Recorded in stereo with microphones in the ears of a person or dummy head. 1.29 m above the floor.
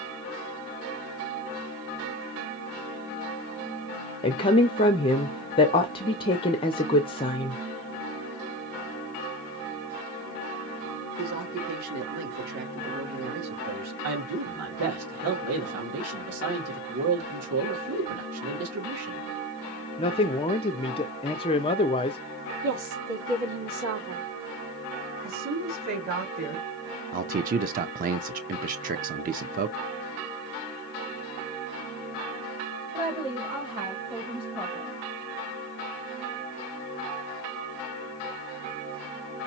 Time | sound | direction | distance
4.2 | a woman speaking | 25° left (ahead or behind) | 0.7 m
11.2 | a man speaking | 45° right (ahead or behind) | 3 m
14.0 | a man speaking | 75° right (ahead or behind) | 2.5 m
20.0 | a man speaking | 25° left (ahead or behind) | 0.5 m
22.6 | a woman speaking | 80° right | 3 m
25.2 | a woman speaking | 85° right | 3 m
27.1 | a man speaking | 35° right (ahead or behind) | 0.5 m
32.9 | a woman speaking | 5° right (ahead or behind) | 1.2 m